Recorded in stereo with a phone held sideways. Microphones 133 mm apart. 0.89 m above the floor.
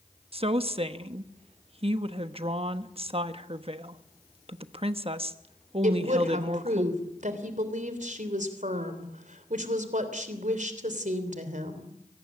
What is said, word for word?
So saying, he would have drawn aside her veil, but the princess only held it more close. It would have proved that he believed she was firm, which was what she wished to seem to him.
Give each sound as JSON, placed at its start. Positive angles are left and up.
{"t": 0.3, "sound": "a woman speaking", "side_deg": -45, "distance_m": 1.1}
{"t": 5.8, "sound": "a woman speaking", "side_deg": -75, "distance_m": 3.0}